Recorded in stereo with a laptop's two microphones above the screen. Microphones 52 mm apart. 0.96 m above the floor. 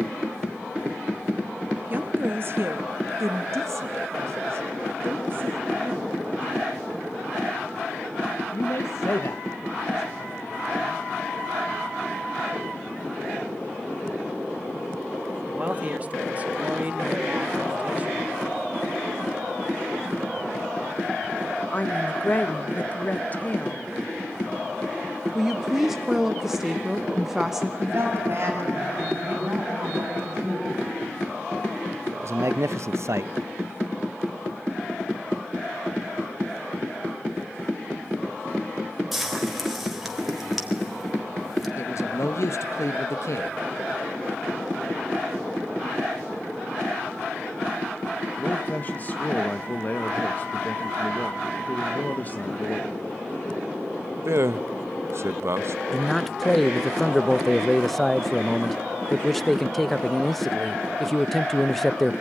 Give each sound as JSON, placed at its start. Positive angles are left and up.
{"t": 1.9, "sound": "a woman speaking", "side_deg": -35, "distance_m": 1.5}
{"t": 8.5, "sound": "a man speaking", "side_deg": 60, "distance_m": 0.9}
{"t": 15.5, "sound": "a man speaking", "side_deg": -30, "distance_m": 1.7}
{"t": 21.7, "sound": "a woman speaking", "side_deg": 30, "distance_m": 1.3}
{"t": 25.4, "sound": "a woman speaking", "side_deg": -10, "distance_m": 0.8}
{"t": 27.8, "sound": "a woman speaking", "side_deg": -50, "distance_m": 6.0}
{"t": 32.1, "sound": "a man speaking", "side_deg": -60, "distance_m": 0.5}
{"t": 39.1, "sound": "frying", "side_deg": 0, "distance_m": 3.5}
{"t": 41.8, "sound": "a man speaking", "side_deg": 65, "distance_m": 0.8}
{"t": 48.4, "sound": "a man speaking", "side_deg": 35, "distance_m": 1.1}
{"t": 54.2, "sound": "a man speaking", "side_deg": -55, "distance_m": 0.7}
{"t": 55.9, "sound": "a man speaking", "side_deg": 5, "distance_m": 0.5}